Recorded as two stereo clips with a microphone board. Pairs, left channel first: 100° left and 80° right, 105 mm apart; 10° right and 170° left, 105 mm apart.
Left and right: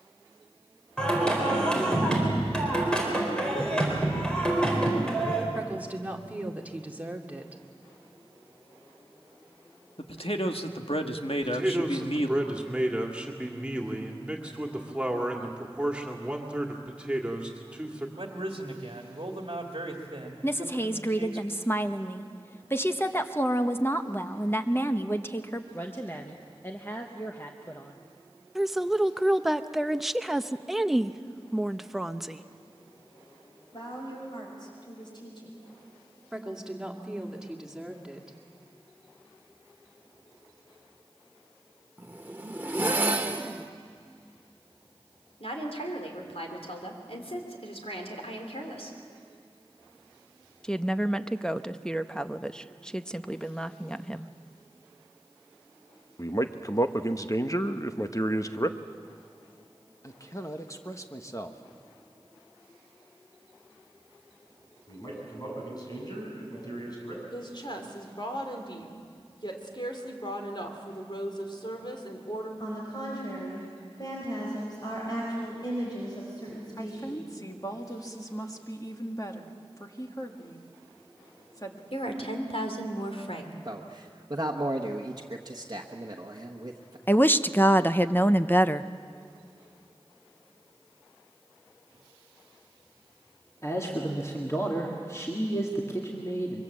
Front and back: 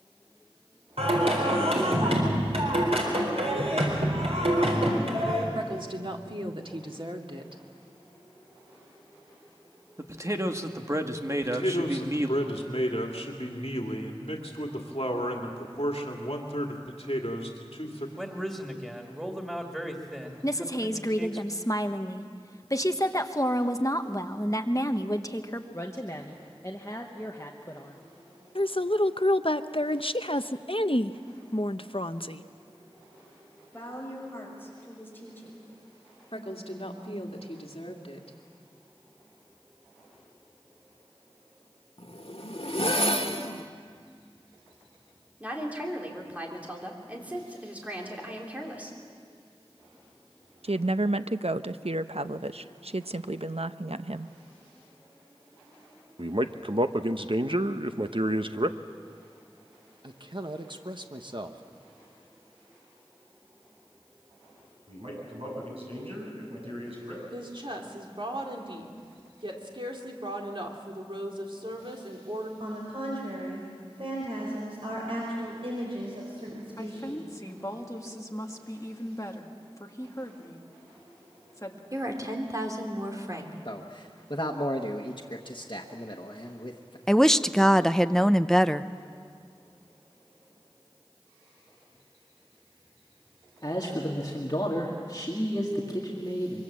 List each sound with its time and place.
1.0 s singing: straight behind, 4 m
5.5 s a woman speaking: 155° right, 1.9 m
10.0 s a man speaking: 110° left, 1.4 m
11.3 s a man speaking: straight ahead, 2.5 m
18.2 s a man speaking: 110° right, 2 m
20.4 s a woman speaking: 40° left, 1.1 m
25.7 s a woman speaking: 40° left, 1.1 m
28.6 s a woman speaking: 10° left, 0.7 m
33.7 s a woman speaking: 60° left, 6.5 m
36.3 s a woman speaking: 5° left, 2.5 m
42.0 s a zipper: 10° right, 1.3 m
45.4 s a woman speaking: 95° left, 3.5 m
50.6 s a woman speaking: straight behind, 0.6 m
56.2 s a man speaking: 150° left, 0.9 m
60.0 s a man speaking: 150° left, 1.2 m
64.9 s a man speaking: 150° left, 7.5 m
67.3 s a woman speaking: 135° left, 3 m
72.6 s a woman speaking: 145° left, 4.5 m
76.8 s a woman speaking: 45° left, 1.8 m
81.9 s a woman speaking: 115° left, 2.5 m
83.7 s a man speaking: 40° right, 1.2 m
87.1 s a woman speaking: 70° left, 0.5 m
93.6 s a man speaking: 40° left, 2 m